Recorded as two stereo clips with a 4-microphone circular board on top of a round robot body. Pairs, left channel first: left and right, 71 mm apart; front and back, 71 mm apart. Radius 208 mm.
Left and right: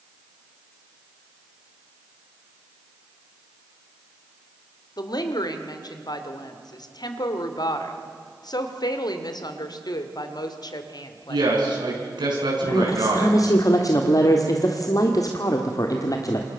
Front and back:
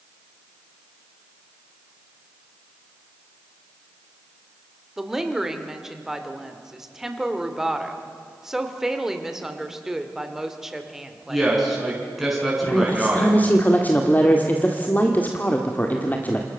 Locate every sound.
5.0 s a woman speaking: 95° left, 2.5 m
11.3 s a man speaking: 90° right, 7 m
12.6 s a woman speaking: 65° left, 1.9 m